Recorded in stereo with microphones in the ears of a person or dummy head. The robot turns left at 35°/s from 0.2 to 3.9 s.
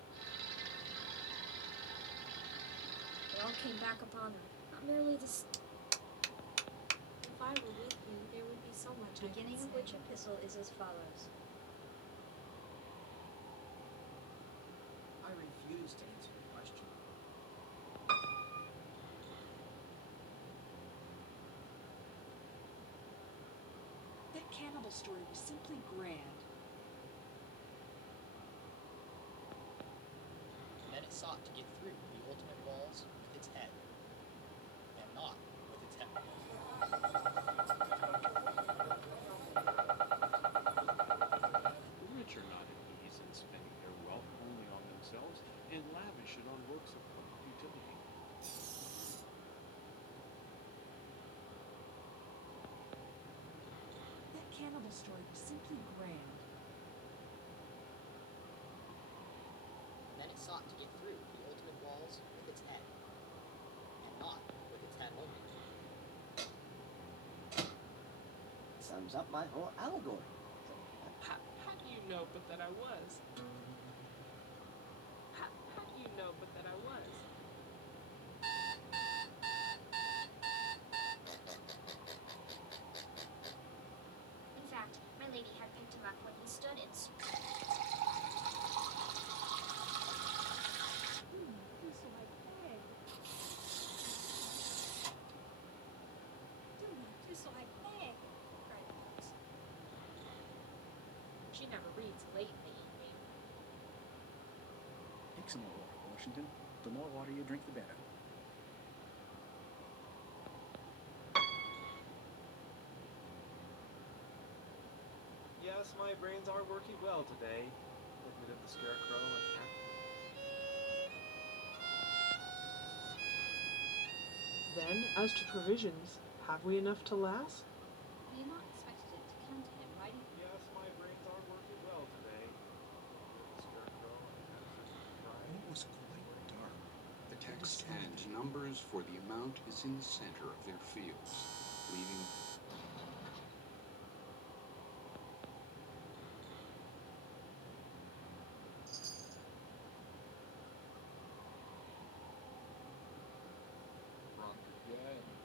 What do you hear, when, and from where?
3.3 s a woman speaking: 50° right (ahead or behind), 1.3 m; by 5.4 s 70° right (ahead or behind), 1.3 m
5.5 s a clap: 45° right (ahead or behind), 1.2 m
7.2 s a woman speaking: 70° right (ahead or behind), 1.7 m
9.1 s a woman speaking: 70° right (ahead or behind), 1.7 m
15.2 s a man speaking: 65° right (ahead or behind), 1.8 m
18.1 s a piano: 75° right (ahead or behind), 1.5 m
24.3 s a woman speaking: 25° left (ahead or behind), 0.9 m
30.8 s a man speaking: 25° right (ahead or behind), 1.1 m
36.1 s tapping: 70° right (ahead or behind), 1.8 m
42.0 s a man speaking: 30° left (ahead or behind), 0.6 m
48.4 s a zipper: 40° right (ahead or behind), 1.2 m
54.3 s a woman speaking: 80° right, 1.3 m
60.1 s a man speaking: 25° left (ahead or behind), 1.0 m
66.4 s a microwave: 60° right (ahead or behind), 1.3 m
68.8 s a man speaking: 30° right (ahead or behind), 0.6 m
71.2 s a woman speaking: 60° right (ahead or behind), 1.3 m
73.4 s a guitar: 60° right (ahead or behind), 2 m
75.3 s a woman speaking: 45° left (ahead or behind), 0.7 m
78.4 s an alarm clock: 65° right (ahead or behind), 2 m
81.2 s a squeak: 30° left (ahead or behind), 1.5 m
84.6 s a woman speaking: 80° right, 2.5 m
87.2 s a running tap: 35° right (ahead or behind), 0.7 m
91.3 s a woman speaking: 75° right (ahead or behind), 0.5 m
93.1 s tearing paper: 50° right (ahead or behind), 1.5 m
96.8 s a woman speaking: 75° right (ahead or behind), 2 m
101.5 s a woman speaking: 75° right (ahead or behind), 1.6 m
105.4 s a man speaking: 10° left (ahead or behind), 0.7 m
111.3 s a piano: 5° left (ahead or behind), 0.8 m
115.6 s a man speaking: 45° left (ahead or behind), 0.7 m
118.7 s a violin: 70° right (ahead or behind), 1.6 m
124.7 s a woman speaking: 15° left (ahead or behind), 0.6 m
128.3 s a woman speaking: 80° right, 1.9 m
130.3 s a man speaking: 45° left (ahead or behind), 0.7 m
135.4 s a man speaking: 65° right (ahead or behind), 0.7 m
137.3 s a man speaking: 20° left (ahead or behind), 1.0 m
141.2 s a buzzer: 40° right (ahead or behind), 1.2 m
142.7 s a sliding door: 40° left (ahead or behind), 1.1 m
148.9 s a chime: 65° right (ahead or behind), 3 m
154.3 s a man speaking: 40° left (ahead or behind), 0.7 m